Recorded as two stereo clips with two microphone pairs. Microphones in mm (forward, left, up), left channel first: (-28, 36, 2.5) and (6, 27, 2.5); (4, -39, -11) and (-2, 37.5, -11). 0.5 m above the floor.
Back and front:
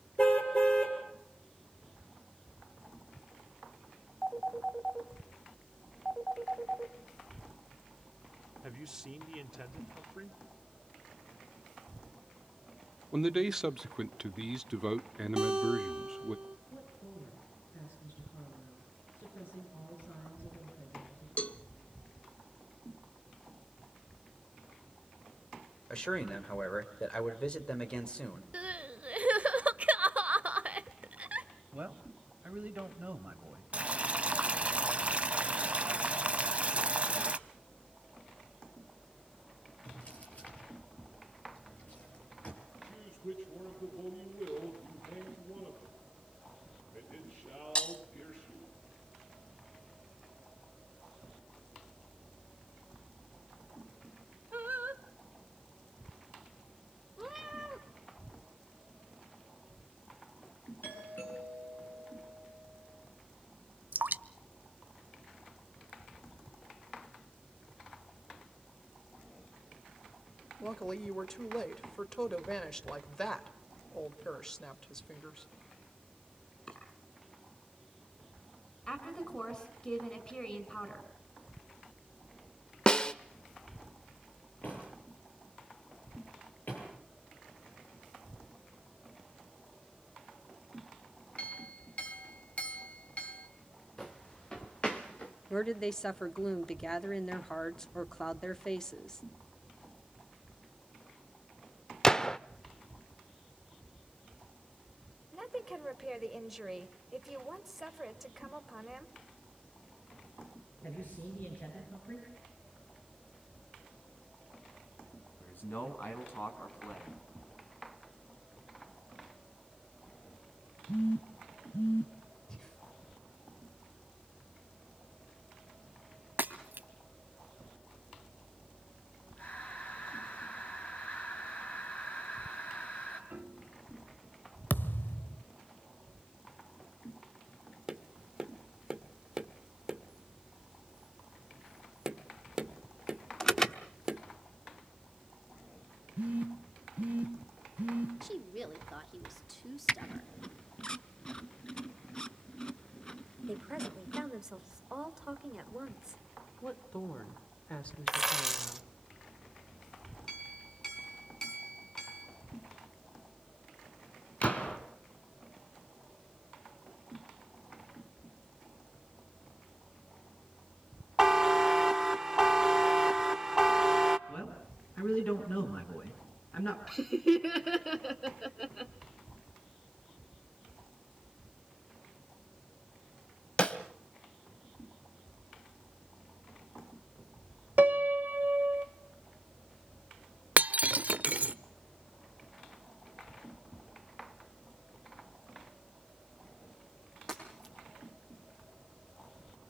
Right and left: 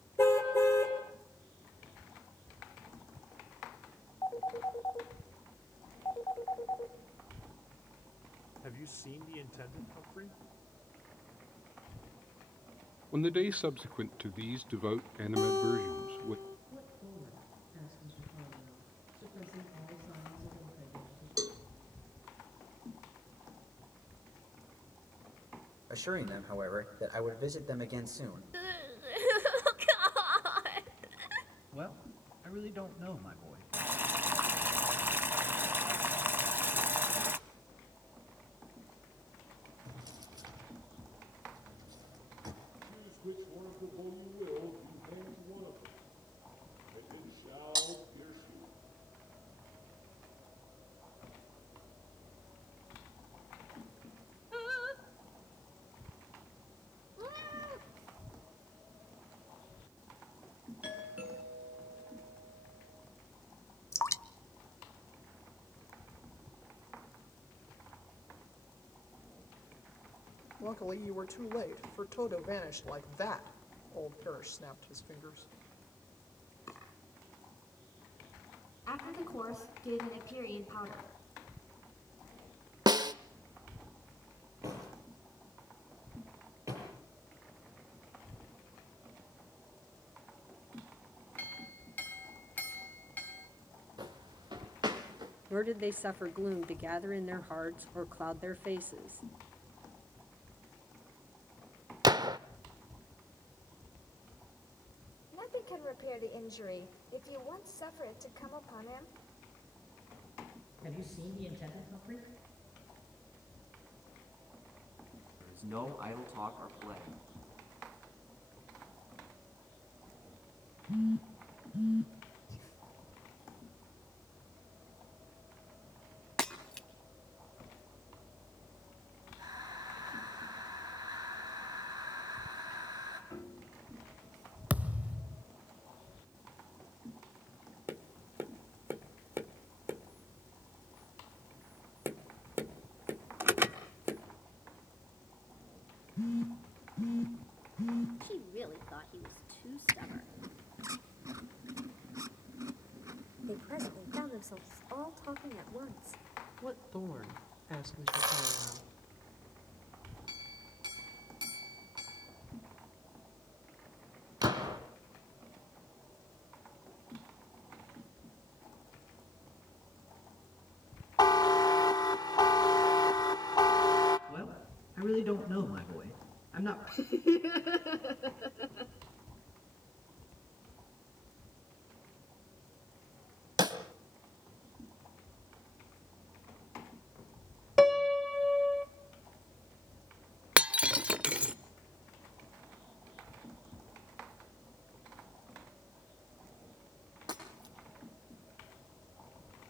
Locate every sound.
0.2 s a car horn: 145° right, 6.5 m
4.2 s a phone ringing: 110° right, 1.6 m
8.6 s a man speaking: 80° right, 1.6 m
13.1 s a man speaking: 50° left, 0.7 m
15.4 s a guitar: 50° left, 2.5 m
16.7 s a woman speaking: 165° left, 9 m
21.4 s a cowbell: 120° left, 0.9 m
25.9 s a man speaking: 110° left, 2.5 m
28.5 s crying: 30° left, 0.6 m
31.7 s a man speaking: 25° left, 3 m
33.7 s boiling: 35° left, 0.7 m
39.9 s a drawer: 120° left, 6 m
42.8 s a man speaking: 115° left, 7.5 m
47.8 s breaking glass: 110° left, 0.9 m
54.5 s singing: 5° left, 1.0 m
57.2 s a cat meowing: 70° left, 2 m
60.8 s a doorbell: 165° left, 8.5 m
63.9 s dripping: 35° right, 0.6 m
70.6 s a woman speaking: 125° right, 1.6 m
76.7 s chopping: 135° right, 6 m
78.9 s a woman speaking: 135° right, 5 m
82.9 s a snare drum: 105° left, 0.8 m
84.6 s a door slam: 140° left, 9 m
91.4 s a clink: 150° right, 2 m
94.0 s footsteps: 95° left, 2.5 m; by 95.3 s 110° left, 4 m
95.5 s a woman speaking: 125° left, 0.7 m
102.0 s a gunshot: 100° left, 0.6 m
105.3 s a woman speaking: 100° right, 2 m
110.8 s a man speaking: 175° right, 7.5 m
115.4 s a man speaking: 155° left, 5 m
120.9 s a phone buzzing: 165° left, 3 m
122.5 s breathing: 130° right, 4.5 m
126.4 s breaking glass: 5° right, 2 m
129.4 s breathing: 120° left, 3.5 m
133.3 s a piano: 40° right, 2.5 m
134.7 s a thud: 165° left, 0.7 m
137.9 s tapping: 50° left, 1.5 m
143.4 s an alarm: 115° left, 1.0 m
146.2 s a phone buzzing: 40° right, 2 m
148.2 s a woman speaking: 110° right, 1.3 m
149.9 s a squeak: 110° left, 0.6 m
153.5 s a woman speaking: 55° left, 1.8 m
156.6 s a woman speaking: 165° right, 1.8 m
158.1 s a dropped coin: 65° left, 0.9 m
160.3 s a clink: 95° left, 3.5 m
164.4 s a gunshot: 115° left, 3 m
171.2 s a buzzer: 90° right, 0.7 m
174.3 s a man speaking: 155° right, 7 m
176.9 s laughter: 110° right, 1.1 m
183.6 s a snare drum: 110° left, 1.4 m
187.8 s a piano: 5° left, 1.0 m
190.6 s breaking glass: 20° left, 0.7 m
197.3 s breaking glass: 95° left, 6 m